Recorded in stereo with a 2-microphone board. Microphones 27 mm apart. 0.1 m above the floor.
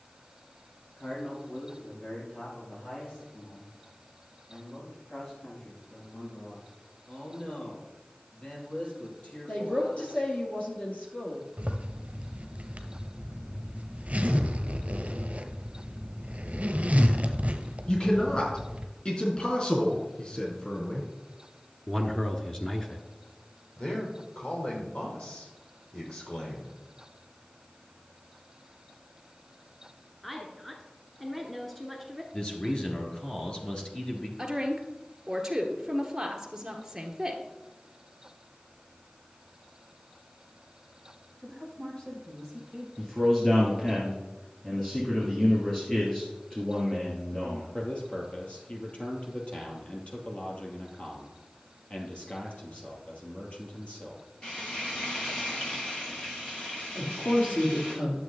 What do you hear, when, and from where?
1.0 s a man speaking: 70° left (ahead or behind), 4 m; by 6.7 s 65° left (ahead or behind), 6.5 m
7.1 s a man speaking: 55° left (ahead or behind), 3.5 m
9.5 s a woman speaking: 60° left (ahead or behind), 2 m
11.6 s a zipper: 50° right (ahead or behind), 0.8 m
17.9 s a man speaking: 40° left (ahead or behind), 3.5 m
21.9 s a man speaking: 20° left (ahead or behind), 1.1 m
23.8 s a man speaking: 60° left (ahead or behind), 3 m
30.2 s a woman speaking: 5° left (ahead or behind), 1.2 m
32.3 s a man speaking: 35° left (ahead or behind), 1.7 m
34.4 s a woman speaking: 15° right (ahead or behind), 1.5 m
41.4 s a woman speaking: 40° left (ahead or behind), 4 m
43.0 s a man speaking: 25° left (ahead or behind), 2 m
47.7 s a man speaking: 50° left (ahead or behind), 2.5 m
54.4 s frying: 40° left (ahead or behind), 3.5 m
57.0 s a woman speaking: 60° left (ahead or behind), 3 m